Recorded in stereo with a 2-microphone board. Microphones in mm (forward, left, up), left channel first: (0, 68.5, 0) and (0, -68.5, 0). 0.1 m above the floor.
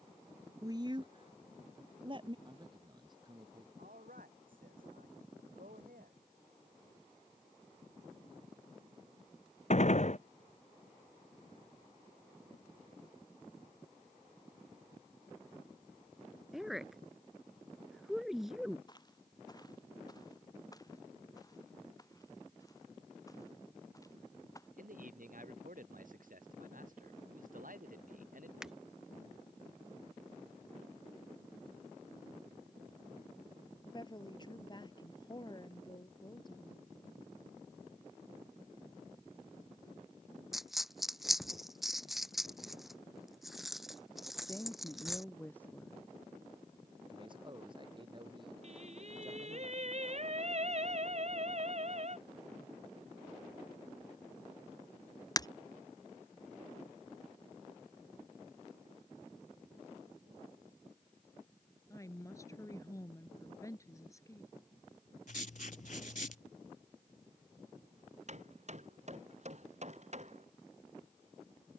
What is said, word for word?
Will you let me? I recognise a colourful. All right, sis. Go ahead. Eric, who are you? In the evening, I reported my success to the master, who was delighted in me and it. Beverly drew back in horror and bewilderment. James McNeil Whistler. I suppose I paid no heed. I must hurry home and prevent his escape.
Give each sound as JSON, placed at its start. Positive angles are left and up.
{"t": 0.6, "sound": "a woman speaking", "side_deg": -25}
{"t": 2.5, "sound": "a man speaking", "side_deg": -30}
{"t": 3.8, "sound": "a man speaking", "side_deg": -75}
{"t": 9.7, "sound": "a gunshot", "side_deg": 55}
{"t": 16.5, "sound": "a woman speaking", "side_deg": 0}
{"t": 18.9, "sound": "footsteps", "side_deg": 30}
{"t": 24.8, "sound": "a man speaking", "side_deg": -70}
{"t": 28.6, "sound": "breaking glass", "side_deg": -5}
{"t": 33.9, "sound": "a woman speaking", "side_deg": 30}
{"t": 40.5, "sound": "a dropped coin", "side_deg": 0}
{"t": 44.5, "sound": "a woman speaking", "side_deg": 10}
{"t": 47.1, "sound": "a man speaking", "side_deg": -35}
{"t": 48.6, "sound": "singing", "side_deg": -50}
{"t": 55.4, "sound": "breaking glass", "side_deg": 25}
{"t": 61.9, "sound": "a woman speaking", "side_deg": 20}
{"t": 65.3, "sound": "writing", "side_deg": 65}
{"t": 68.3, "sound": "hammering", "side_deg": -50}